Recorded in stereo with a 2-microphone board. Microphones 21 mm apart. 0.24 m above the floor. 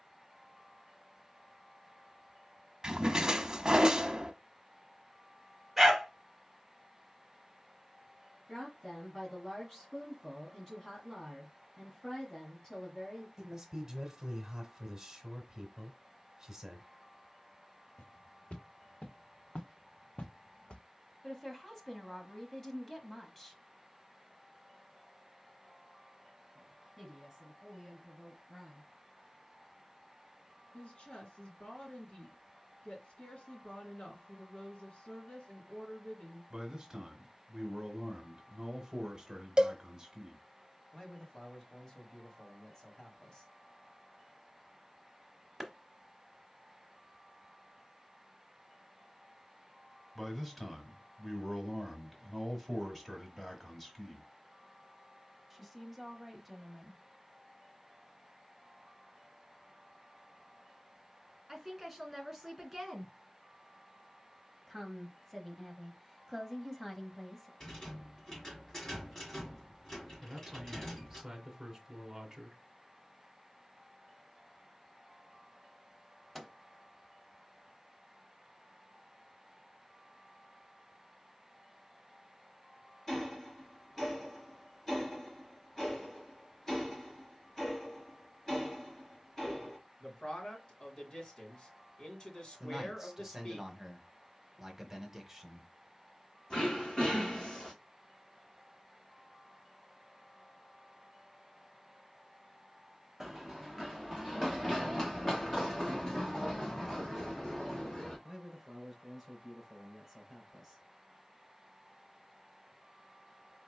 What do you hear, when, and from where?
2.8 s a splash: 30° right (ahead or behind), 0.6 m
5.8 s a dog barking: 5° left (ahead or behind), 2.0 m
8.5 s a woman speaking: 20° left (ahead or behind), 1.8 m
13.4 s a man speaking: 20° right (ahead or behind), 1.3 m
18.0 s footsteps: 75° left (ahead or behind), 2 m; by 20.8 s 50° left (ahead or behind), 0.5 m
21.2 s a woman speaking: 15° left (ahead or behind), 1.2 m
26.6 s a woman speaking: 10° right (ahead or behind), 3.5 m
30.7 s a woman speaking: 60° left (ahead or behind), 2.5 m
36.5 s a man speaking: 20° right (ahead or behind), 1.2 m
39.6 s a cowbell: 30° right (ahead or behind), 0.6 m
40.9 s a man speaking: 35° left (ahead or behind), 1.6 m
45.6 s a clap: 5° left (ahead or behind), 1.0 m
50.1 s a man speaking: 10° left (ahead or behind), 1.6 m
55.5 s a woman speaking: centre (ahead or behind), 1.0 m
61.5 s a woman speaking: 10° right (ahead or behind), 3 m
64.7 s a woman speaking: 15° left (ahead or behind), 1.1 m
67.6 s a rattle: 25° left (ahead or behind), 3.5 m
70.2 s a man speaking: 5° right (ahead or behind), 1.5 m
76.3 s a microwave: 10° left (ahead or behind), 0.8 m
83.1 s ticking: 20° left (ahead or behind), 2.5 m
90.0 s a man speaking: 50° left (ahead or behind), 2.5 m
92.6 s a man speaking: 15° right (ahead or behind), 1.2 m
96.5 s throat clearing: 40° left (ahead or behind), 2.5 m
103.2 s running footsteps: 5° right (ahead or behind), 1.0 m; by 108.2 s 25° left (ahead or behind), 3.5 m
108.2 s a man speaking: centre (ahead or behind), 3 m